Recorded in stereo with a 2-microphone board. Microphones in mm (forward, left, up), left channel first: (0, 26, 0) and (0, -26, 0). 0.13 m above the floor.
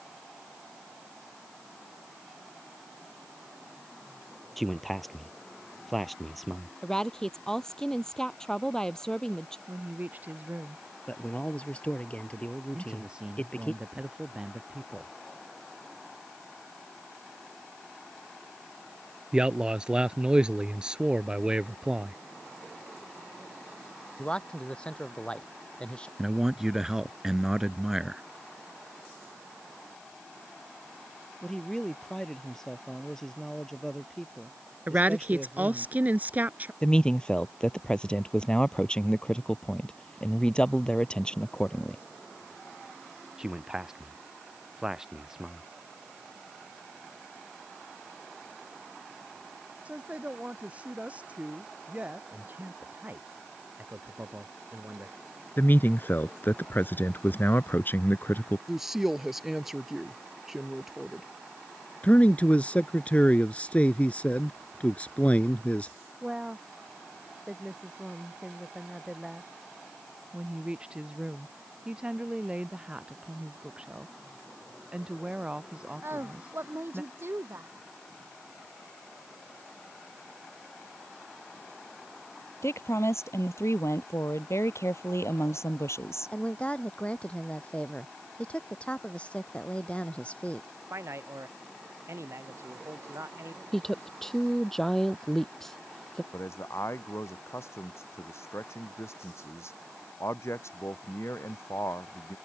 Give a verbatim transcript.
She went past me, flashed me a smile. Eradicates all skin and scalp trouble by absorbing the... When he reached his room. But when all was restored again to the old routine, the scene, it became... the pitiful band of people. The outlaws laughed noisily and swore by way of reply. He walked into the center of the light, then his... And I want you to help and not admire. What he really prided himself on was his knowledge of other people. Eradicates all skin and scalp trouble. The meeting felt that the president was now approaching the critical point and redoubled their attention accordingly. She went past me, flashed me a smile. Since they don't want to shoot us too, yet... Enchant the pipe, echoed Popopo in wonder. The meeting felt that the president was now approaching the critical... Lucille has answered you, Jim retorted. Turning to his Secretary of State, he said, to explain his... Well, said Missus Wilmington with another laugh. When he reached his room, he tenderly laid the hat upon his bookshelf, and to wear off his awkwardness... Oh, what made you do that? Dick promised, and the three went forward very carefully among some bushes. And when God had granted him that favor, he took the top of a stick that lay down at his feet. Finite, or any magnitude, holds not any... He took two giant leaps. But as the eye grows accustomed to the stretching distances, objects both near and far begin...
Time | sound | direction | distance
4.6 | a man speaking | 5° left (ahead or behind) | ?
6.8 | a woman speaking | 10° left (ahead or behind) | ?
9.7 | a woman speaking | 35° right (ahead or behind) | ?
11.1 | a man speaking | 25° left (ahead or behind) | ?
12.7 | a man speaking | 20° right (ahead or behind) | ?
19.3 | a man speaking | 20° right (ahead or behind) | ?
24.2 | a man speaking | 20° left (ahead or behind) | ?
26.2 | a man speaking | 10° right (ahead or behind) | ?
31.4 | a man speaking | 10° left (ahead or behind) | ?
34.9 | a woman speaking | 35° right (ahead or behind) | ?
36.8 | a man speaking | 20° left (ahead or behind) | ?
43.4 | a man speaking | 10° right (ahead or behind) | ?
49.9 | a woman speaking | 25° right (ahead or behind) | ?
52.3 | a man speaking | 40° right (ahead or behind) | ?
55.6 | a man speaking | 40° left (ahead or behind) | ?
58.7 | a woman speaking | 5° right (ahead or behind) | ?
62.0 | a man speaking | 30° left (ahead or behind) | ?
66.2 | a woman speaking | 15° right (ahead or behind) | ?
70.3 | a woman speaking | 20° right (ahead or behind) | ?
76.0 | a woman speaking | 50° right (ahead or behind) | ?
82.6 | a woman speaking | 70° left (ahead or behind) | ?
86.3 | a woman speaking | 25° left (ahead or behind) | ?
90.9 | a man speaking | 65° right (ahead or behind) | ?
93.7 | a woman speaking | 5° left (ahead or behind) | ?
96.3 | a man speaking | 65° left (ahead or behind) | ?